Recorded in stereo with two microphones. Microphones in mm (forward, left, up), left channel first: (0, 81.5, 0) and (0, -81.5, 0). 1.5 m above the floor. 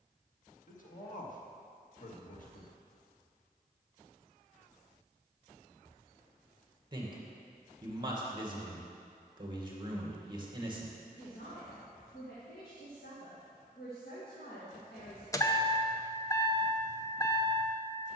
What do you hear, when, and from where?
0.7 s a man speaking: 55° left (ahead or behind), 1.5 m
6.9 s a man speaking: 30° right (ahead or behind), 1.8 m
11.2 s a man speaking: 90° left, 1.7 m
15.3 s a chime: 20° left (ahead or behind), 0.7 m